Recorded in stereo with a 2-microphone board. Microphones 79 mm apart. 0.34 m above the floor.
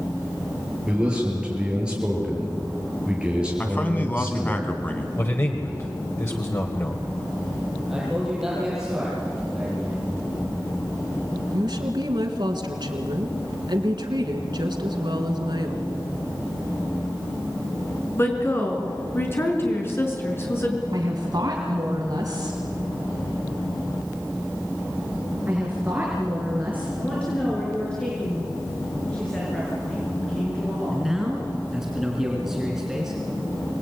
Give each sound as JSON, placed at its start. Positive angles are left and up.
{"t": 0.8, "sound": "a man speaking", "side_deg": -10, "distance_m": 8.0}
{"t": 3.6, "sound": "a man speaking", "side_deg": 25, "distance_m": 2.5}
{"t": 5.2, "sound": "a man speaking", "side_deg": 35, "distance_m": 1.9}
{"t": 7.9, "sound": "a man speaking", "side_deg": -5, "distance_m": 8.5}
{"t": 11.5, "sound": "a woman speaking", "side_deg": -75, "distance_m": 3.5}
{"t": 18.2, "sound": "a woman speaking", "side_deg": 30, "distance_m": 5.0}
{"t": 20.9, "sound": "a woman speaking", "side_deg": -55, "distance_m": 3.5}
{"t": 25.5, "sound": "a woman speaking", "side_deg": -25, "distance_m": 4.5}
{"t": 27.0, "sound": "a woman speaking", "side_deg": 15, "distance_m": 6.0}
{"t": 30.9, "sound": "a man speaking", "side_deg": -5, "distance_m": 4.0}